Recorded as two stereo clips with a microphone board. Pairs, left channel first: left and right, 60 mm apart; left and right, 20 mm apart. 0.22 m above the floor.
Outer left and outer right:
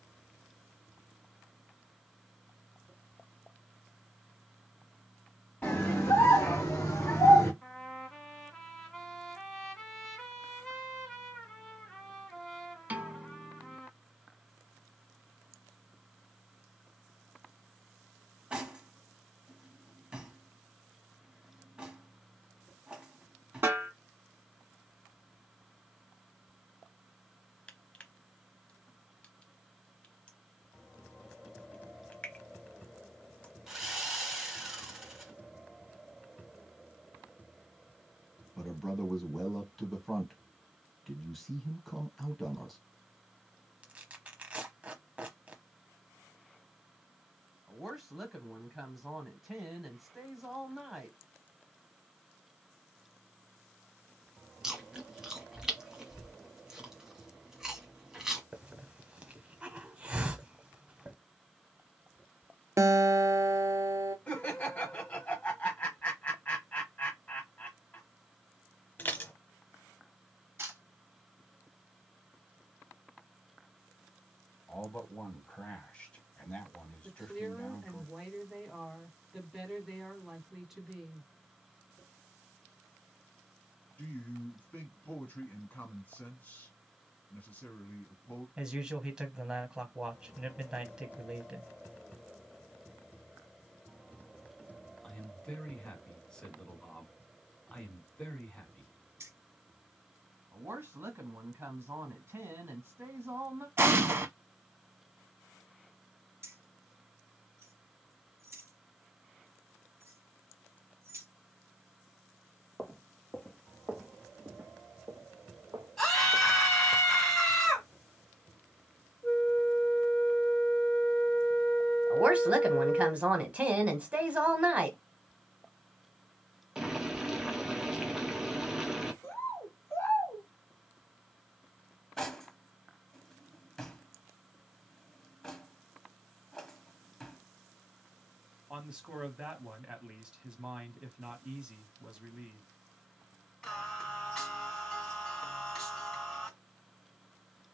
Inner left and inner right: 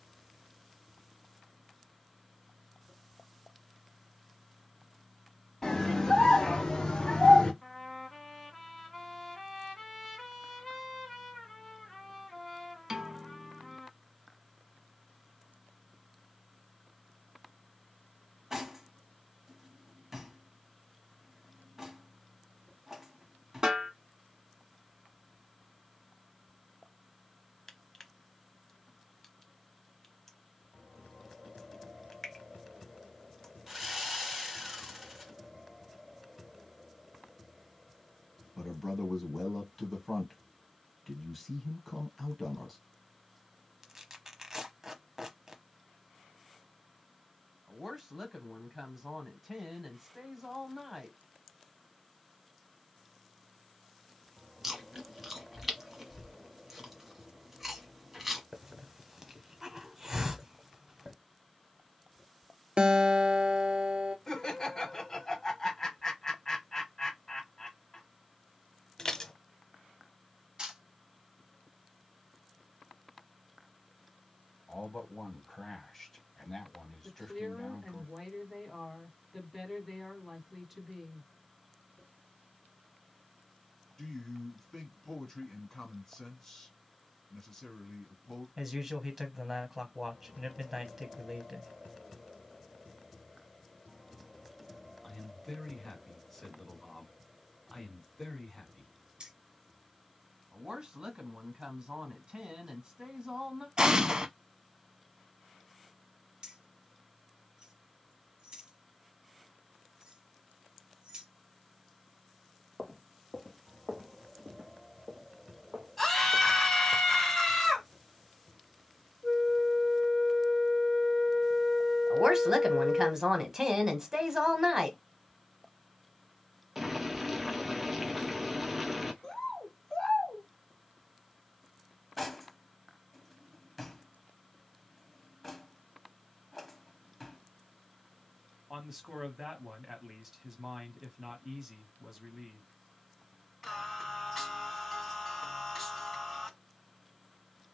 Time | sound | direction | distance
5.6 | a scream | 30° left (ahead or behind) | 1.2 m
7.6 | a trumpet | 10° left (ahead or behind) | 1.1 m
12.9 | a piano | 30° right (ahead or behind) | 0.8 m
18.5 | cutlery clinking | 15° right (ahead or behind) | 1.0 m
23.6 | a snare drum | 40° right (ahead or behind) | 1.5 m
27.7 | crushing | 20° left (ahead or behind) | 0.6 m
33.7 | sawing | 10° right (ahead or behind) | 1.9 m
38.6 | a man speaking | centre (ahead or behind) | 1.2 m
43.8 | tearing paper | 25° right (ahead or behind) | 0.8 m
47.7 | a woman speaking | 5° right (ahead or behind) | 1.0 m
54.6 | chewing | 10° right (ahead or behind) | 1.1 m
58.5 | a hiss | 25° right (ahead or behind) | 0.7 m
62.8 | a guitar | 60° right (ahead or behind) | 0.5 m
64.3 | laughter | 25° left (ahead or behind) | 1.1 m
69.0 | dishes clattering | 30° left (ahead or behind) | 0.7 m
70.6 | a camera shutter | 45° right (ahead or behind) | 1.9 m
74.7 | a man speaking | 20° left (ahead or behind) | 1.1 m
77.0 | a woman speaking | 5° right (ahead or behind) | 1.4 m
84.0 | a man speaking | 25° left (ahead or behind) | 2.5 m
88.6 | a man speaking | 15° right (ahead or behind) | 1.0 m
95.0 | a man speaking | 15° left (ahead or behind) | 1.6 m
99.2 | keys jangling | 50° right (ahead or behind) | 1.5 m
100.5 | a woman speaking | 40° right (ahead or behind) | 1.9 m
103.8 | an explosion | 45° right (ahead or behind) | 0.5 m
106.4 | keys jangling | 50° right (ahead or behind) | 1.8 m
112.8 | footsteps | 20° left (ahead or behind) | 1.2 m
116.0 | a scream | 5° left (ahead or behind) | 1.5 m
119.2 | a flute | 40° left (ahead or behind) | 1.2 m
122.1 | a woman speaking | 25° right (ahead or behind) | 1.0 m
126.8 | boiling | 10° right (ahead or behind) | 1.0 m
129.2 | a bird | 40° left (ahead or behind) | 1.5 m
132.2 | cutlery clinking | 10° left (ahead or behind) | 0.8 m
138.7 | a man speaking | 20° right (ahead or behind) | 1.2 m
143.6 | singing | 10° left (ahead or behind) | 1.7 m